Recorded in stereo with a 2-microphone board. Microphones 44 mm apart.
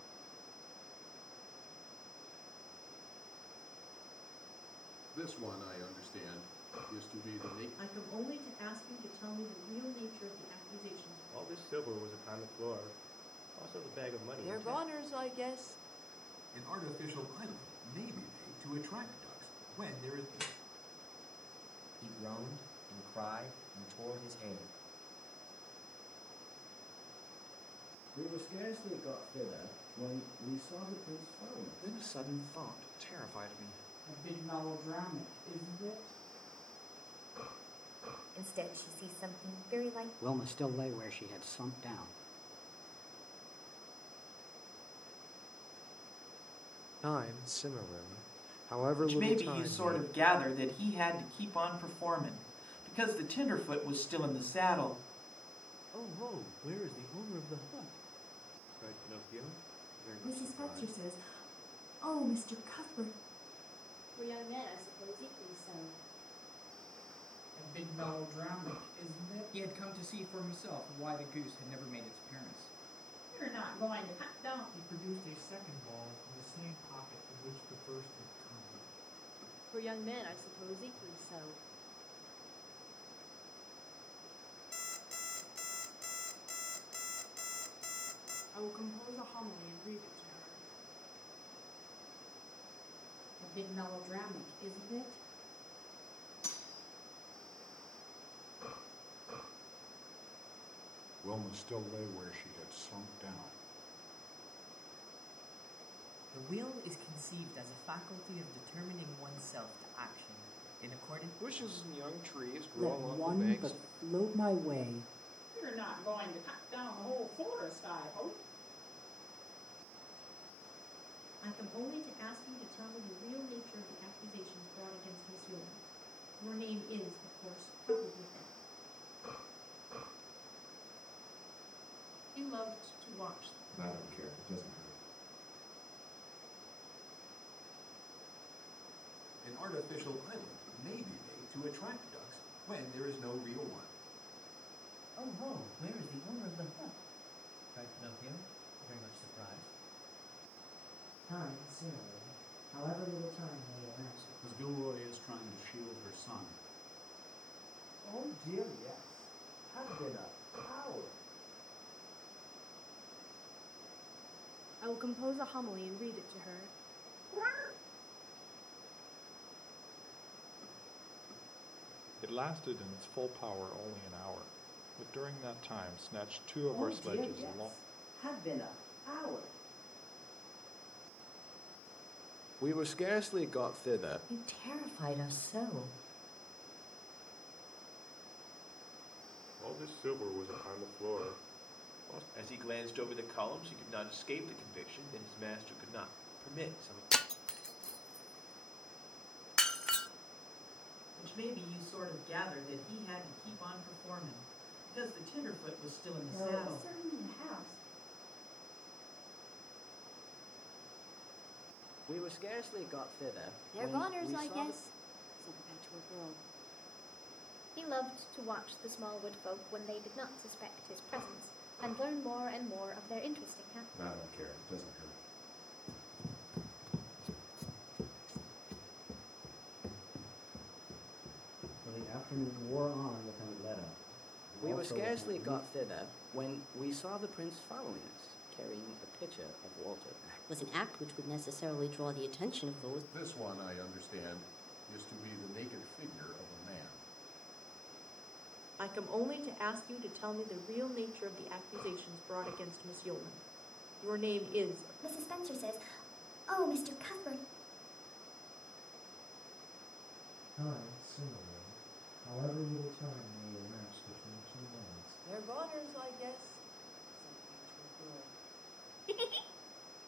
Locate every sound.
5.1 s a man speaking: 30° left (ahead or behind), 4 m
7.8 s a woman speaking: 80° left, 5.5 m
11.3 s a man speaking: 25° right (ahead or behind), 1.1 m
14.4 s a woman speaking: 5° right (ahead or behind), 1.4 m
16.5 s a man speaking: 50° right (ahead or behind), 2 m
20.3 s dripping: centre (ahead or behind), 2.0 m
22.0 s a man speaking: 15° left (ahead or behind), 2 m
28.1 s a man speaking: 80° left, 8 m
31.8 s a man speaking: 15° left (ahead or behind), 1.7 m
34.1 s a woman speaking: 70° left (ahead or behind), 3.5 m
38.4 s a woman speaking: 50° right (ahead or behind), 1.9 m
40.2 s a man speaking: 20° left (ahead or behind), 0.8 m
47.0 s a man speaking: 5° right (ahead or behind), 0.8 m
49.0 s a man speaking: 35° left (ahead or behind), 2.5 m
55.9 s a man speaking: 25° left (ahead or behind), 1.0 m
60.2 s a woman speaking: 55° left (ahead or behind), 4 m
64.2 s a woman speaking: 75° left (ahead or behind), 8.5 m
67.6 s a woman speaking: 55° left (ahead or behind), 7.5 m
69.5 s a man speaking: 20° left (ahead or behind), 3.5 m
73.3 s a woman speaking: 70° left (ahead or behind), 5.5 m
74.7 s a man speaking: 70° left (ahead or behind), 5.5 m
79.7 s a woman speaking: 25° left (ahead or behind), 1.6 m
84.7 s an alarm clock: 10° left (ahead or behind), 2.5 m
88.5 s a woman speaking: 70° left (ahead or behind), 3 m
93.4 s a woman speaking: 70° left (ahead or behind), 7.5 m
96.4 s cutlery clinking: 85° left, 9 m
101.2 s a man speaking: 10° right (ahead or behind), 1.5 m
106.3 s a man speaking: 60° right (ahead or behind), 2.0 m
111.4 s a man speaking: 25° right (ahead or behind), 1.4 m
112.8 s a woman speaking: 40° right (ahead or behind), 1.3 m
115.5 s a woman speaking: 85° left, 8.5 m
121.4 s a woman speaking: 85° left, 6 m
127.9 s a cowbell: 40° left (ahead or behind), 1.3 m
132.3 s a woman speaking: 25° left (ahead or behind), 4.5 m
133.7 s a man speaking: 80° left, 9.5 m
139.4 s a man speaking: 70° left (ahead or behind), 3 m
145.2 s a man speaking: 15° left (ahead or behind), 2.5 m
151.3 s a man speaking: 80° left, 4.5 m
154.4 s a man speaking: 40° left (ahead or behind), 3.5 m
158.0 s a man speaking: 60° left (ahead or behind), 2 m
164.8 s a woman speaking: 40° right (ahead or behind), 1.0 m
167.3 s a cat meowing: 40° right (ahead or behind), 0.5 m
172.2 s a man speaking: 25° right (ahead or behind), 0.7 m
176.7 s a man speaking: 75° left (ahead or behind), 8 m
182.6 s a man speaking: centre (ahead or behind), 0.8 m
184.3 s a woman speaking: 40° left (ahead or behind), 2 m
189.6 s a man speaking: 40° right (ahead or behind), 1.7 m
192.3 s a man speaking: 25° left (ahead or behind), 2 m
197.1 s breaking glass: 15° left (ahead or behind), 0.7 m
201.2 s a man speaking: 40° left (ahead or behind), 5.5 m
206.3 s a woman speaking: 85° left, 8.5 m
212.1 s a man speaking: 20° left (ahead or behind), 1.2 m
213.7 s a woman speaking: 5° left (ahead or behind), 1.2 m
217.8 s a woman speaking: 35° left (ahead or behind), 1.6 m
223.9 s a man speaking: 80° left, 4.5 m
225.9 s running footsteps: 60° right (ahead or behind), 0.8 m; by 232.8 s 40° left (ahead or behind), 3 m
231.8 s a man speaking: 55° left (ahead or behind), 1.5 m
234.6 s a man speaking: 15° left (ahead or behind), 1.0 m
240.5 s a woman speaking: 5° left (ahead or behind), 0.9 m
243.1 s a man speaking: 65° left (ahead or behind), 2.5 m
248.8 s a woman speaking: 45° right (ahead or behind), 1.6 m
255.0 s a woman speaking: 10° left (ahead or behind), 3 m
260.6 s a man speaking: 30° left (ahead or behind), 7.5 m
265.2 s a woman speaking: 50° right (ahead or behind), 2 m
269.1 s a giggle: 45° left (ahead or behind), 1.1 m